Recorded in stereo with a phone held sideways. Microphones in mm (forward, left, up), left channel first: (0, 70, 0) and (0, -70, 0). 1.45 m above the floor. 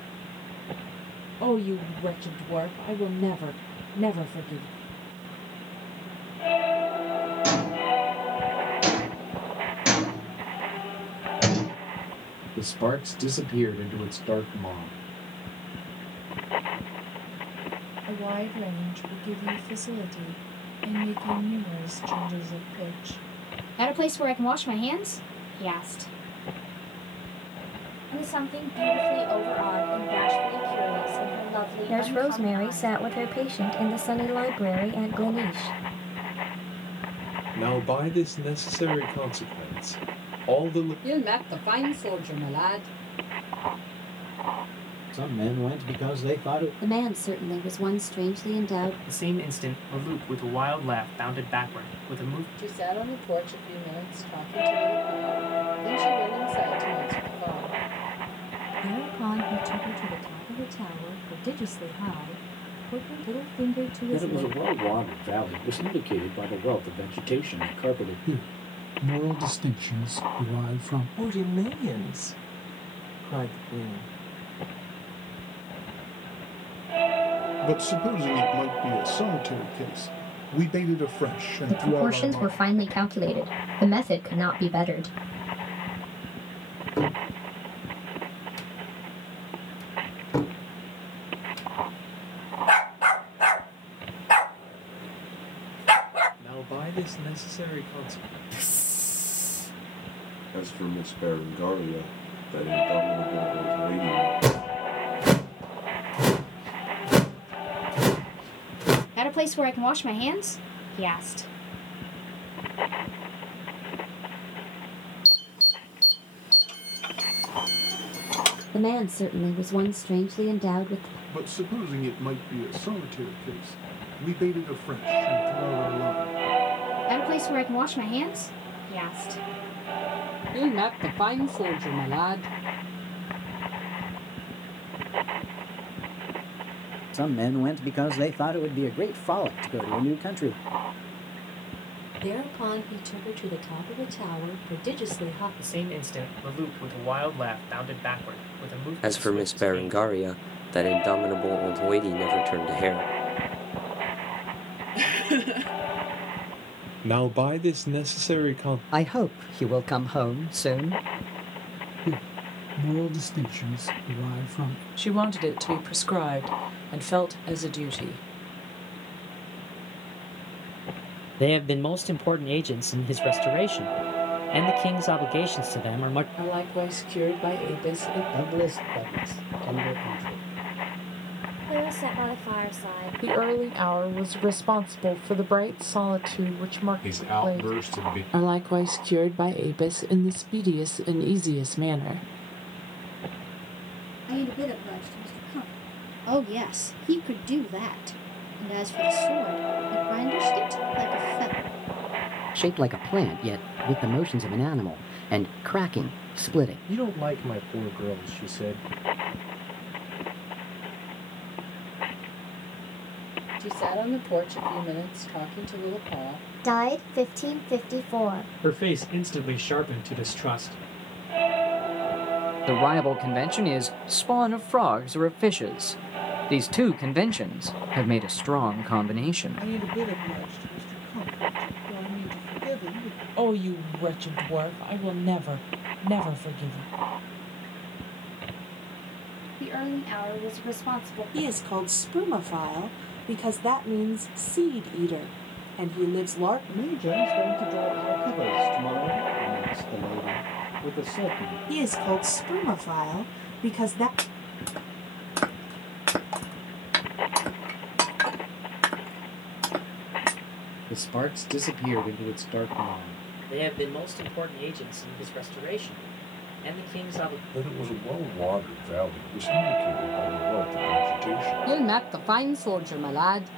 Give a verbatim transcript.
Oh, you wretched dwarf, I will never, never forgive you. The sparks disappeared into its dark maw. A wide range will give you facility in making numerous changes of pitch. Got a place where I can wash my hands? He asked. With something beautifully overawed and bashfully curious in her lovely... Nurse Rosemary eyes. Sat with her patient in the sunny library at Gleneesh. Now by this necessary consequence, all the... You'll make the fine soldier, my lad. Some men went because they thought it... The man certainly was one strangely endowed. The same instant, Maluk, with a wild laugh, bounded backward, with a move... She sat on the porch a few minutes, talking to Leopold. Then she went inside to answer the phone. Thereupon he took her to the top of the tower, prodigiously high, put her little finger to his lip. It was a well-watered valley, was indicated by the wealth of vegetation that carpeted. Hmm. Moral distinctions derived from... Ordinarians, cried the queen. But supposing it might be a solitary case, we baited afresh and... The proportions were finely calculated. The method could not be bettered. This necessary consequence. As for Miss Berengaria, that indomitable old lady. Got a place where I can wash my hands? He asked. The man certainly was one strangely endowed with... But supposing it might be a solitary case, we baited afresh and threw out our line. Got a place where I can wash my hands? He asked. You'll knock the fine soldier, my lad. Some men went because they thought it would be a great frolic to go to a new country. Thereupon he took her to the top of the tower, prodigiously high. The same instant, Maluk, with a wild laugh, bounded backward, with a movement... As for Miss Berengaria, that indomitable old lady never turned a hair. Now by this necessary con... I hope he will come home soon. Moral distinctions derive from... She wanted it to be prescribed, and felt as a duty. They have been most important agents in his restoration, and the king's obligations to them are much... Are likewise secured by Apis and Douglas Douglas, tender country. Clara sat by the fireside. The early hour was responsible for the bright solitude which marked his outburst of be- are likewise cured by Apis in the speediest and easiest manner. I ain't a bit obliged to Mister Cump. Oh yes, he could do that. And as for the sword, it brandished it like a feather. Shaped like a plant, yet with the motions of an animal, and cracking, splitting. You don't like my poor girls, she said. She sat on the porch a few minutes, talking to little Paul. Died fifteen fifty-four. Her face instantly sharpened to distrust. The rival convention is spawn of frogs or of fishes. These two conventions have made a strong combination. I need a bit of obliged to Mister Comfort. Do I mean to forgive him? Oh, you wretched dwarf, I will never, never forgive you. The early hour was responsible. He is called spermophile because that means seed eater, and he lives large. Me, John's going to draw alcovas tomorrow, announced the lady, with a sulky. He is called spermophile because that... The sparks disappeared into its dark maw. They have been most important agents in his restoration, and the king's obligation. That it was a well-watered valley was indicated by the wealth of vegetation. You'll make the fine soldier, my lad.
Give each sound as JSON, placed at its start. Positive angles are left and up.
{"t": 1.4, "sound": "a woman speaking", "side_deg": 65, "distance_m": 0.8}
{"t": 7.4, "sound": "footsteps", "side_deg": -15, "distance_m": 2.5}
{"t": 12.6, "sound": "a man speaking", "side_deg": 45, "distance_m": 1.7}
{"t": 18.1, "sound": "a woman speaking", "side_deg": -55, "distance_m": 1.1}
{"t": 23.8, "sound": "a woman speaking", "side_deg": 40, "distance_m": 1.5}
{"t": 28.1, "sound": "a woman speaking", "side_deg": 55, "distance_m": 2.0}
{"t": 31.9, "sound": "a woman speaking", "side_deg": 10, "distance_m": 0.9}
{"t": 37.5, "sound": "a man speaking", "side_deg": 50, "distance_m": 1.4}
{"t": 41.0, "sound": "a woman speaking", "side_deg": -70, "distance_m": 1.0}
{"t": 45.1, "sound": "a man speaking", "side_deg": -35, "distance_m": 1.1}
{"t": 46.8, "sound": "a woman speaking", "side_deg": 25, "distance_m": 1.4}
{"t": 49.1, "sound": "a man speaking", "side_deg": -15, "distance_m": 1.9}
{"t": 52.6, "sound": "a woman speaking", "side_deg": 75, "distance_m": 3.0}
{"t": 58.8, "sound": "a woman speaking", "side_deg": 20, "distance_m": 1.5}
{"t": 64.1, "sound": "a man speaking", "side_deg": 80, "distance_m": 2.5}
{"t": 68.3, "sound": "a man speaking", "side_deg": -35, "distance_m": 1.0}
{"t": 71.2, "sound": "a woman speaking", "side_deg": 15, "distance_m": 1.8}
{"t": 77.6, "sound": "a man speaking", "side_deg": 65, "distance_m": 1.3}
{"t": 81.7, "sound": "a woman speaking", "side_deg": -20, "distance_m": 1.6}
{"t": 87.0, "sound": "a cupboard door", "side_deg": 25, "distance_m": 0.8}
{"t": 92.7, "sound": "a dog barking", "side_deg": 65, "distance_m": 2.5}
{"t": 96.4, "sound": "a man speaking", "side_deg": 60, "distance_m": 1.5}
{"t": 98.5, "sound": "a hiss", "side_deg": 65, "distance_m": 1.5}
{"t": 100.5, "sound": "a man speaking", "side_deg": 85, "distance_m": 1.5}
{"t": 104.4, "sound": "a whoosh", "side_deg": 0, "distance_m": 0.7}
{"t": 109.2, "sound": "a woman speaking", "side_deg": 55, "distance_m": 0.9}
{"t": 115.2, "sound": "an alarm", "side_deg": 70, "distance_m": 2.0}
{"t": 118.7, "sound": "a woman speaking", "side_deg": 35, "distance_m": 0.9}
{"t": 121.3, "sound": "a man speaking", "side_deg": -15, "distance_m": 2.0}
{"t": 127.1, "sound": "a woman speaking", "side_deg": 85, "distance_m": 1.6}
{"t": 130.5, "sound": "a woman speaking", "side_deg": -35, "distance_m": 0.6}
{"t": 137.1, "sound": "a man speaking", "side_deg": 20, "distance_m": 0.5}
{"t": 142.2, "sound": "a woman speaking", "side_deg": 65, "distance_m": 2.0}
{"t": 145.6, "sound": "a man speaking", "side_deg": -10, "distance_m": 1.8}
{"t": 149.0, "sound": "a man speaking", "side_deg": 0, "distance_m": 0.5}
{"t": 154.9, "sound": "laughter", "side_deg": -75, "distance_m": 0.9}
{"t": 157.0, "sound": "a man speaking", "side_deg": -55, "distance_m": 0.6}
{"t": 158.9, "sound": "a man speaking", "side_deg": -5, "distance_m": 0.5}
{"t": 162.1, "sound": "a man speaking", "side_deg": 25, "distance_m": 1.0}
{"t": 165.0, "sound": "a woman speaking", "side_deg": 0, "distance_m": 1.2}
{"t": 171.4, "sound": "a man speaking", "side_deg": 50, "distance_m": 0.5}
{"t": 176.4, "sound": "a woman speaking", "side_deg": 70, "distance_m": 2.0}
{"t": 178.3, "sound": "a man speaking", "side_deg": -70, "distance_m": 1.0}
{"t": 181.7, "sound": "a woman speaking", "side_deg": -60, "distance_m": 1.0}
{"t": 183.2, "sound": "a woman speaking", "side_deg": -30, "distance_m": 0.7}
{"t": 187.0, "sound": "a man speaking", "side_deg": 70, "distance_m": 3.0}
{"t": 188.3, "sound": "a woman speaking", "side_deg": -30, "distance_m": 0.6}
{"t": 194.3, "sound": "a woman speaking", "side_deg": 85, "distance_m": 2.5}
{"t": 196.3, "sound": "a woman speaking", "side_deg": -65, "distance_m": 0.9}
{"t": 202.6, "sound": "a man speaking", "side_deg": -10, "distance_m": 0.5}
{"t": 206.9, "sound": "a man speaking", "side_deg": -10, "distance_m": 0.6}
{"t": 213.6, "sound": "a woman speaking", "side_deg": 85, "distance_m": 2.5}
{"t": 216.6, "sound": "a woman speaking", "side_deg": 20, "distance_m": 1.1}
{"t": 218.6, "sound": "a man speaking", "side_deg": 75, "distance_m": 1.6}
{"t": 222.7, "sound": "a man speaking", "side_deg": -5, "distance_m": 0.6}
{"t": 229.6, "sound": "a woman speaking", "side_deg": 50, "distance_m": 1.5}
{"t": 233.4, "sound": "a woman speaking", "side_deg": -50, "distance_m": 0.8}
{"t": 239.6, "sound": "a woman speaking", "side_deg": 65, "distance_m": 3.0}
{"t": 241.3, "sound": "a woman speaking", "side_deg": -40, "distance_m": 1.0}
{"t": 246.7, "sound": "a man speaking", "side_deg": 65, "distance_m": 1.0}
{"t": 251.7, "sound": "a woman speaking", "side_deg": 65, "distance_m": 2.0}
{"t": 254.2, "sound": "chopping", "side_deg": -20, "distance_m": 1.1}
{"t": 260.9, "sound": "a man speaking", "side_deg": 70, "distance_m": 1.1}
{"t": 263.5, "sound": "a man speaking", "side_deg": 70, "distance_m": 2.5}
{"t": 267.5, "sound": "a man speaking", "side_deg": -5, "distance_m": 2.0}
{"t": 271.7, "sound": "a woman speaking", "side_deg": -30, "distance_m": 0.7}